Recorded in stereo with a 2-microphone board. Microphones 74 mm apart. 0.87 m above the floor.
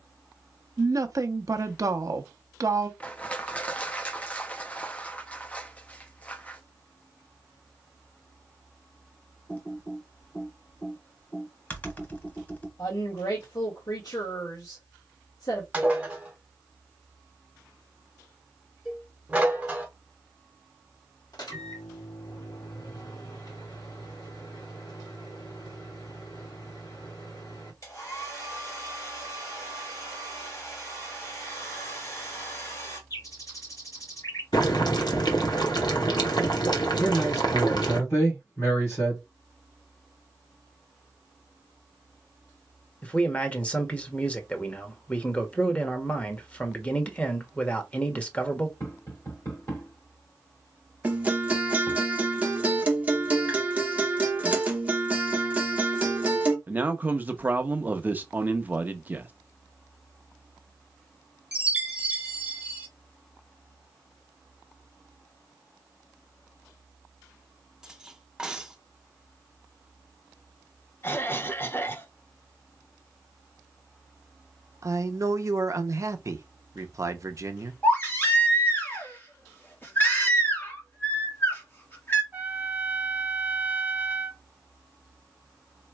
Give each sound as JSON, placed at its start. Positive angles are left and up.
{"t": 0.8, "sound": "a woman speaking", "side_deg": -50, "distance_m": 0.6}
{"t": 3.0, "sound": "crushing", "side_deg": 20, "distance_m": 0.5}
{"t": 9.5, "sound": "typing on a keyboard", "side_deg": 25, "distance_m": 1.2}
{"t": 12.8, "sound": "a woman speaking", "side_deg": 55, "distance_m": 1.5}
{"t": 15.7, "sound": "dishes clattering", "side_deg": -15, "distance_m": 1.3}
{"t": 18.9, "sound": "a cowbell", "side_deg": 0, "distance_m": 3.0}
{"t": 21.3, "sound": "a microwave", "side_deg": 60, "distance_m": 1.9}
{"t": 27.8, "sound": "a hair dryer", "side_deg": 45, "distance_m": 2.0}
{"t": 33.1, "sound": "a bird", "side_deg": 50, "distance_m": 2.5}
{"t": 34.5, "sound": "boiling", "side_deg": 70, "distance_m": 0.9}
{"t": 37.0, "sound": "a man speaking", "side_deg": 50, "distance_m": 2.5}
{"t": 43.0, "sound": "a man speaking", "side_deg": 15, "distance_m": 0.9}
{"t": 48.8, "sound": "tapping", "side_deg": 40, "distance_m": 3.0}
{"t": 51.0, "sound": "a guitar", "side_deg": -20, "distance_m": 1.0}
{"t": 56.7, "sound": "a man speaking", "side_deg": -25, "distance_m": 0.6}
{"t": 61.5, "sound": "a chime", "side_deg": -15, "distance_m": 1.7}
{"t": 67.8, "sound": "cutlery clinking", "side_deg": -10, "distance_m": 0.6}
{"t": 71.0, "sound": "a cough", "side_deg": 30, "distance_m": 0.5}
{"t": 74.8, "sound": "a man speaking", "side_deg": -45, "distance_m": 0.6}
{"t": 77.8, "sound": "a baby crying", "side_deg": 30, "distance_m": 1.5}
{"t": 82.3, "sound": "a trumpet", "side_deg": -20, "distance_m": 0.6}